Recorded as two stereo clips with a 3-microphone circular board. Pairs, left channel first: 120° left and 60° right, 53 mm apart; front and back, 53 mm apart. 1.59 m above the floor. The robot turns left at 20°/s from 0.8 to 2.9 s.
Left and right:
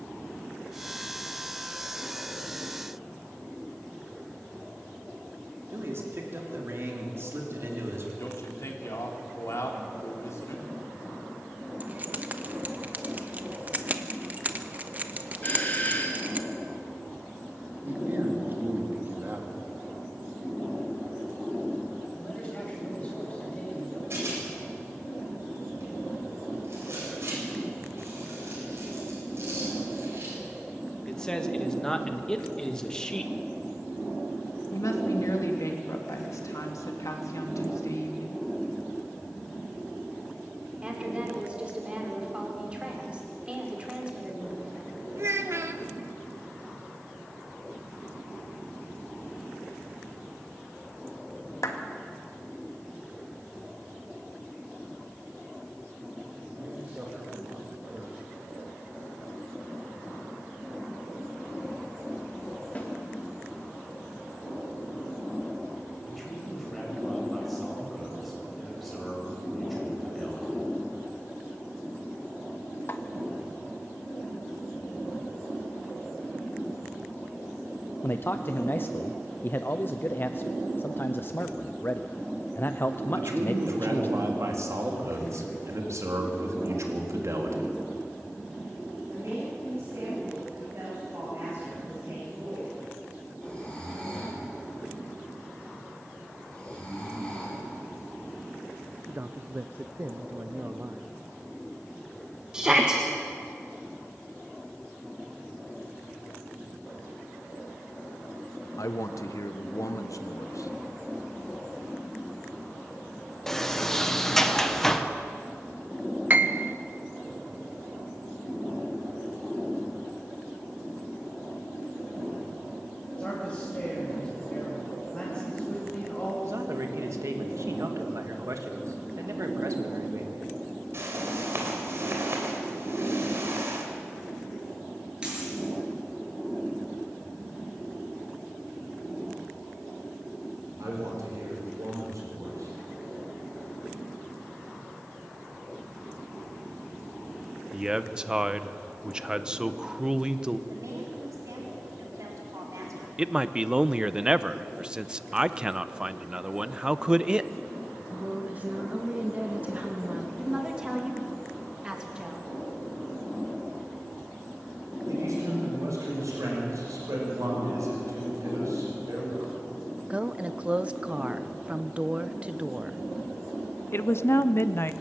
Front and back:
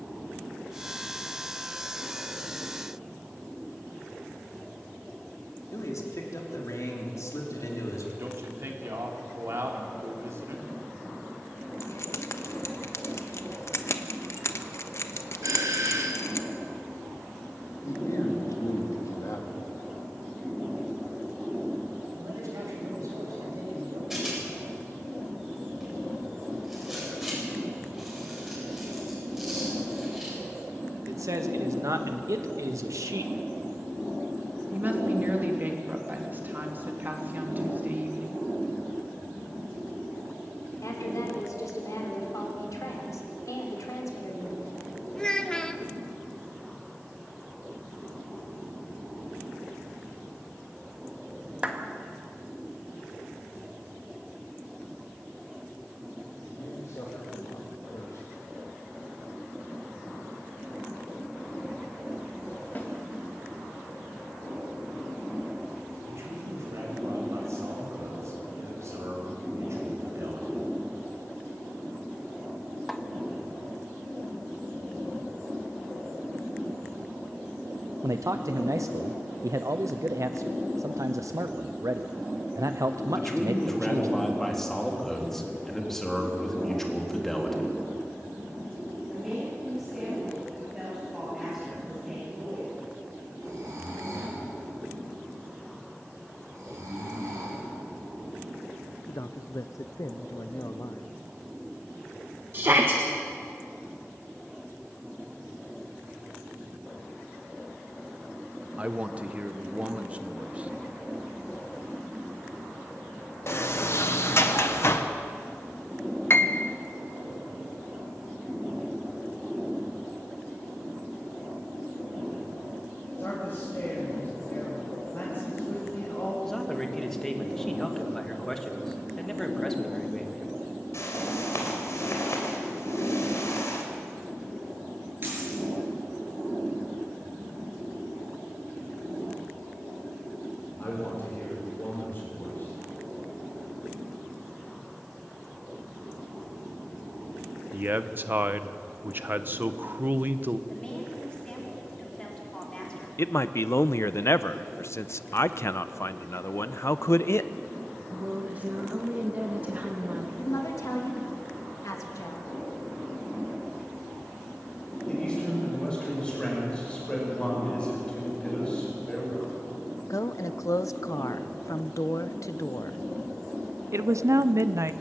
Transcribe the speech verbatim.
He just picked up the ring and slipped it into his. Don't you think you ought to pull out and pull this in? It says it is not an it, it is a she. You must be nearly bankrupt by this time, said Patsy on Tuesday evening. After that, it was just a matter of following tracks and the transfer unit. When I talked to him nicely, he had always a good answer, sometimes a smart one, ready, and that helped much to make me gratified by solid oaths and observed with mutual fidelity. The man who said the Belgian ball master was named Lloyd. The doctor's lips had thinned into a narrow line. Shut! I want to hear the woman's voice. Zarka stared at his barrel, glancing swiftly at all. Zava repeated statements she helped him by her questions. Had never impressed me very greatly. I want to hear the woman's voice. The ebb tide which had so cruelly del- The man whose family to the Belgian master. It might be lonelier than ever, for since I cannot find another one, how could it? The world is not only indebted to her now. Did Mother tell you? Ask Joe. The eastern and western strands spread upon his to bid us farewell. Go in a closed car from door to door. It was now midnight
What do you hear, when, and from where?
5.7 s a man speaking: 20° right, 3.5 m
8.2 s a man speaking: 145° left, 3 m
11.8 s keys jangling: 10° right, 1.0 m
15.4 s a doorbell: 170° left, 2 m
17.8 s a man speaking: 10° right, 3 m
22.1 s a man speaking: 175° right, 9 m
24.1 s a rattle: 100° right, 8 m
31.1 s a man speaking: 165° right, 1.7 m
34.7 s a woman speaking: 125° left, 3 m
40.8 s a woman speaking: 10° left, 4 m
45.1 s a child speaking: 75° right, 1.8 m
51.6 s a clap: 115° left, 2.0 m
56.5 s a man speaking: straight ahead, 3 m
62.8 s a snare drum: 55° left, 2.5 m
66.0 s a man speaking: 150° right, 7.5 m
72.9 s a snare drum: 90° left, 1.0 m
78.0 s a man speaking: 165° left, 0.6 m
83.1 s a man speaking: 85° right, 3 m
89.1 s a woman speaking: 110° right, 9.5 m
93.4 s snoring: 170° right, 9.5 m
99.1 s a man speaking: 10° right, 0.6 m
102.5 s a shout: 135° right, 1.5 m
108.8 s a man speaking: 115° left, 1.3 m
113.5 s a sliding door: 35° left, 1.3 m
116.3 s a piano: 20° right, 0.8 m
123.2 s a man speaking: 50° left, 3.5 m
126.4 s a man speaking: 80° right, 2 m
130.9 s a whoosh: 25° right, 3.5 m
135.2 s a dropped coin: 130° right, 7 m
140.8 s a man speaking: 50° right, 6.5 m
147.7 s a man speaking: 135° right, 0.8 m
150.7 s a woman speaking: 75° right, 4 m
153.2 s a man speaking: 10° left, 0.6 m
158.1 s a woman speaking: 120° right, 2.5 m
160.4 s a woman speaking: 10° left, 3 m
165.1 s a man speaking: 75° right, 6 m
170.1 s a woman speaking: 5° left, 0.8 m
173.9 s a woman speaking: 155° left, 0.6 m